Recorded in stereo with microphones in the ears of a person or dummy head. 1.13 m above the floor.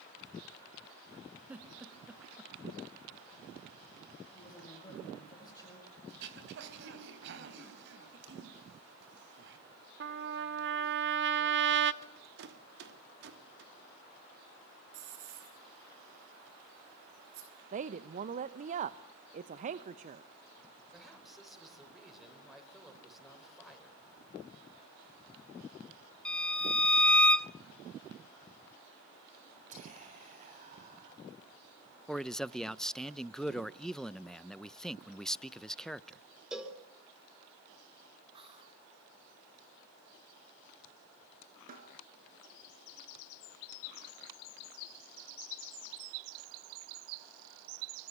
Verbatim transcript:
They didn't want to let me up. It's a handkerchief. Perhaps this was the reason why Philip was not fired. Or it is of the outstanding good or evil in a man that we think when we speak of his character.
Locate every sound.
1.5 s a giggle: 15° right (ahead or behind), 1.2 m
4.3 s a woman speaking: 15° left (ahead or behind), 7 m
6.1 s throat clearing: 60° right (ahead or behind), 3 m
10.0 s a trumpet: 60° right (ahead or behind), 0.7 m
12.0 s a rattle: 60° right (ahead or behind), 3 m
14.9 s a hiss: 60° right (ahead or behind), 4.5 m
17.7 s a woman speaking: 45° right (ahead or behind), 0.8 m
20.9 s a woman speaking: centre (ahead or behind), 5.5 m
26.2 s a violin: 15° left (ahead or behind), 0.6 m
29.7 s whispering: 45° right (ahead or behind), 7.5 m
32.1 s a man speaking: 5° left (ahead or behind), 0.5 m
36.5 s a cowbell: centre (ahead or behind), 3 m
38.3 s whispering: 35° right (ahead or behind), 3.5 m
41.7 s a snare drum: 50° right (ahead or behind), 3.5 m